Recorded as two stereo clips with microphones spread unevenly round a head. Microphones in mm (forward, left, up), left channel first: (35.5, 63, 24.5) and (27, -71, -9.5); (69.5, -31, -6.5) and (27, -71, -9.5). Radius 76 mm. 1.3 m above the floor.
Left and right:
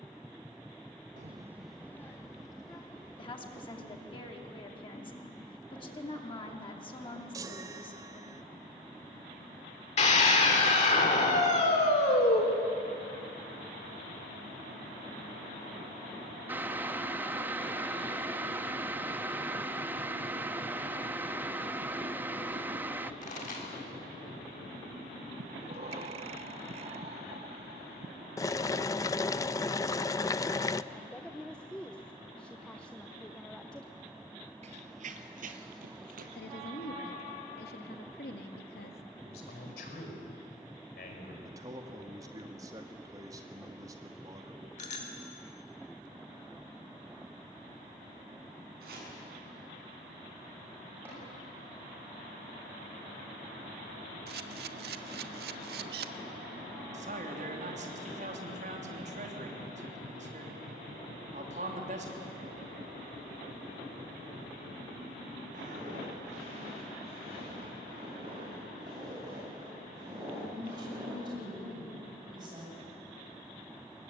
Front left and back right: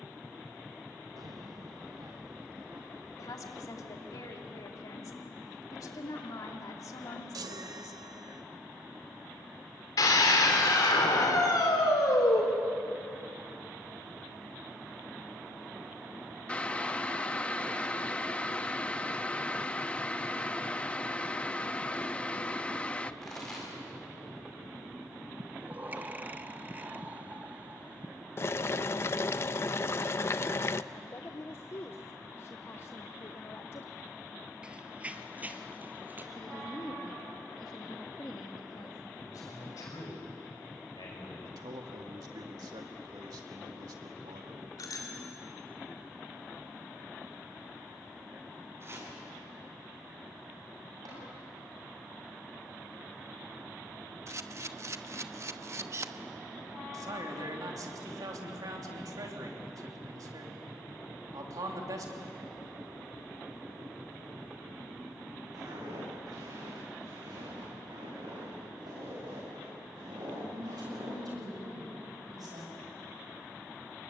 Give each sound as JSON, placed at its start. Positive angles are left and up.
{"t": 1.2, "sound": "a child speaking", "azimuth_deg": -135, "distance_m": 0.6}
{"t": 3.2, "sound": "a woman speaking", "azimuth_deg": 35, "distance_m": 3.0}
{"t": 7.3, "sound": "a chime", "azimuth_deg": -165, "distance_m": 0.7}
{"t": 10.0, "sound": "a scream", "azimuth_deg": 50, "distance_m": 4.5}
{"t": 16.5, "sound": "boiling", "azimuth_deg": -5, "distance_m": 0.7}
{"t": 23.2, "sound": "a pop", "azimuth_deg": 125, "distance_m": 3.5}
{"t": 25.4, "sound": "breathing", "azimuth_deg": -115, "distance_m": 0.8}
{"t": 28.4, "sound": "boiling", "azimuth_deg": 50, "distance_m": 0.5}
{"t": 30.9, "sound": "a woman speaking", "azimuth_deg": 0, "distance_m": 1.0}
{"t": 34.6, "sound": "running footsteps", "azimuth_deg": -70, "distance_m": 1.6}
{"t": 36.4, "sound": "a woman speaking", "azimuth_deg": 100, "distance_m": 1.8}
{"t": 39.2, "sound": "a man speaking", "azimuth_deg": 85, "distance_m": 5.0}
{"t": 41.5, "sound": "a man speaking", "azimuth_deg": -165, "distance_m": 1.8}
{"t": 44.8, "sound": "a bicycle bell", "azimuth_deg": 55, "distance_m": 3.0}
{"t": 48.8, "sound": "chopping", "azimuth_deg": -95, "distance_m": 7.5}
{"t": 51.0, "sound": "tapping", "azimuth_deg": -175, "distance_m": 7.5}
{"t": 54.3, "sound": "a camera shutter", "azimuth_deg": -110, "distance_m": 1.0}
{"t": 56.9, "sound": "a man speaking", "azimuth_deg": -130, "distance_m": 3.0}
{"t": 65.5, "sound": "footsteps", "azimuth_deg": -135, "distance_m": 8.5}
{"t": 70.5, "sound": "a woman speaking", "azimuth_deg": -160, "distance_m": 8.5}